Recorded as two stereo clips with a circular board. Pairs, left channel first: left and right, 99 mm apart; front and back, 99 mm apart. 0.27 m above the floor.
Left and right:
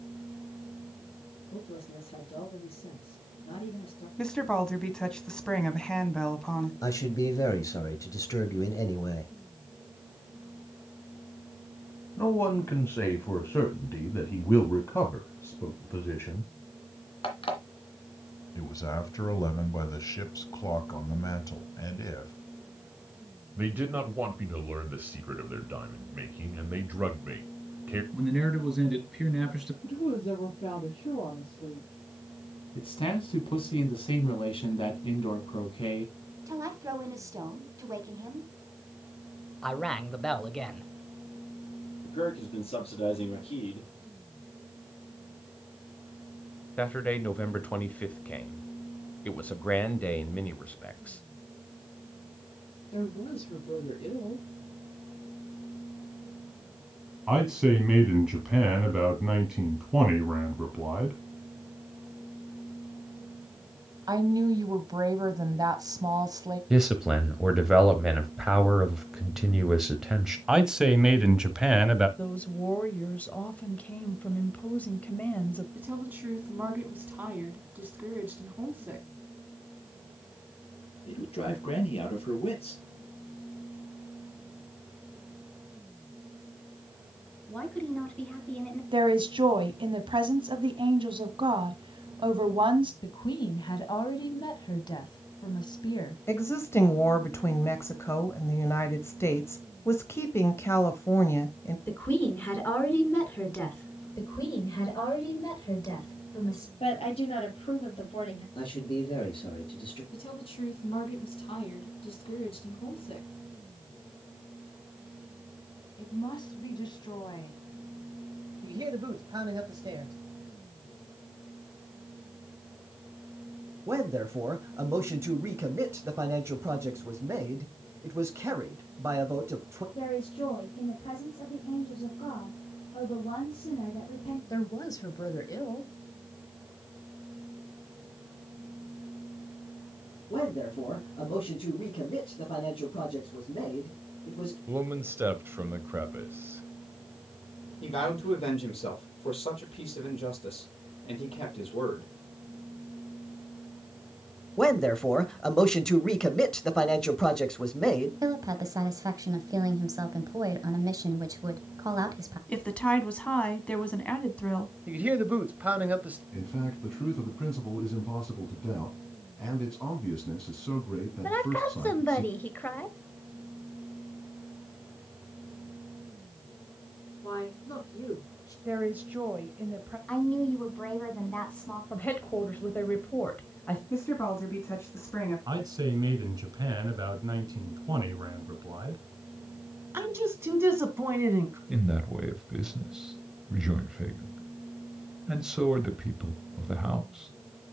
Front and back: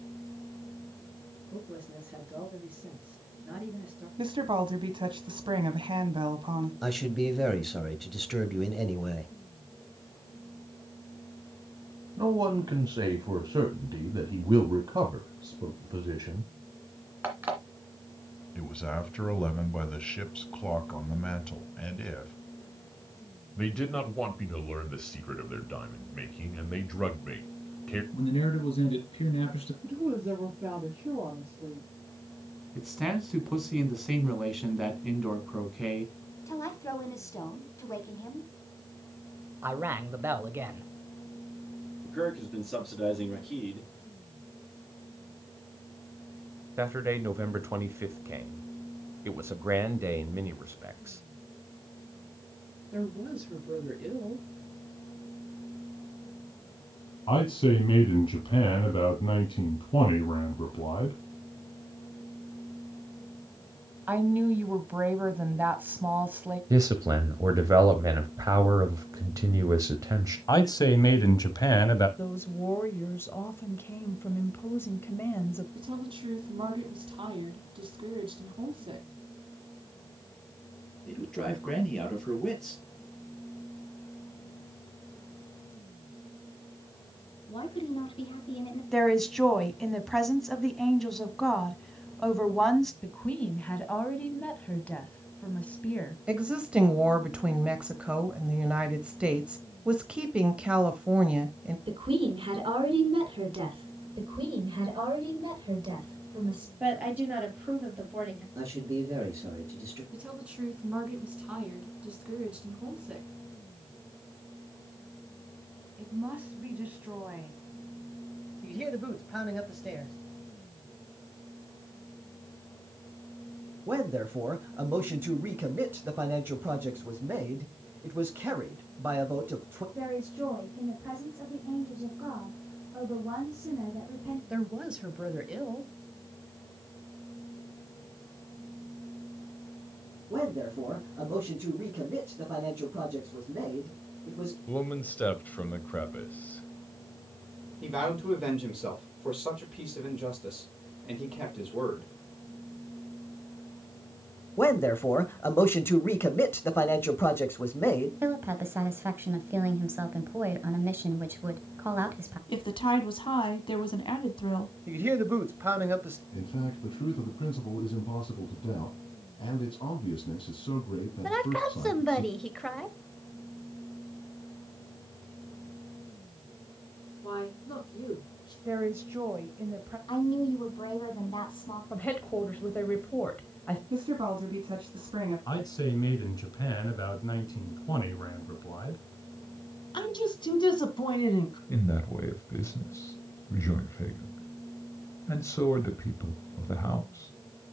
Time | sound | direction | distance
1.5 | a man speaking | 105° left | 5 m
4.2 | a woman speaking | 170° left | 1.5 m
6.8 | a man speaking | 85° left | 1.7 m
12.2 | a man speaking | 145° left | 1.4 m
17.2 | an alarm clock | 110° left | 2 m
18.6 | a man speaking | 75° left | 1.3 m
23.6 | a man speaking | 65° right | 1.2 m
28.1 | a man speaking | 5° right | 4 m
29.8 | a woman speaking | 105° left | 6 m
32.8 | a man speaking | 90° left | 2.5 m
36.5 | a woman speaking | 45° right | 1.9 m
39.6 | a man speaking | 170° left | 1.0 m
42.0 | a man speaking | 90° left | 6 m
46.8 | a man speaking | 150° left | 1.0 m
52.9 | a woman speaking | 100° left | 5.5 m
57.3 | a man speaking | 5° right | 1.8 m
64.1 | a woman speaking | 115° right | 1.5 m
66.7 | a man speaking | 175° right | 1.0 m
70.5 | a man speaking | 10° right | 1.2 m
72.2 | a woman speaking | 35° left | 1.1 m
75.8 | a woman speaking | 160° right | 2.0 m
81.1 | a man speaking | 85° left | 5 m
87.5 | a woman speaking | 15° left | 3 m
88.9 | a woman speaking | 85° right | 1.6 m
93.0 | a woman speaking | 70° left | 1.4 m
96.3 | a woman speaking | 115° left | 1.1 m
101.9 | a woman speaking | 155° left | 3.5 m
104.2 | a woman speaking | 140° left | 6 m
106.8 | a woman speaking | 105° left | 6.5 m
108.5 | a man speaking | 120° left | 5.5 m
110.1 | a woman speaking | 105° left | 3.5 m
116.0 | a woman speaking | 110° left | 2.5 m
118.6 | a man speaking | 90° right | 1.3 m
123.9 | a man speaking | 130° right | 1.3 m
129.9 | a woman speaking | 105° left | 3 m
134.5 | a woman speaking | 105° left | 1.7 m
140.3 | a man speaking | 110° left | 4.5 m
144.7 | a man speaking | 55° right | 0.9 m
147.8 | a man speaking | 100° left | 6.5 m
154.6 | a man speaking | 15° left | 1.1 m
158.2 | a woman speaking | 125° right | 1.5 m
162.5 | a woman speaking | 15° left | 1.7 m
164.9 | a man speaking | 145° right | 1.1 m
166.3 | a man speaking | 10° left | 2 m
171.2 | a woman speaking | 75° left | 1.0 m
177.2 | a woman speaking | 40° left | 4 m
178.7 | a woman speaking | 145° right | 0.9 m
180.1 | a woman speaking | 15° left | 2.5 m
181.9 | a woman speaking | 45° left | 1.5 m
183.9 | a woman speaking | 155° left | 3 m
185.5 | a man speaking | 45° right | 2.5 m
189.9 | a woman speaking | 25° right | 2.0 m
191.7 | a man speaking | 10° right | 1.0 m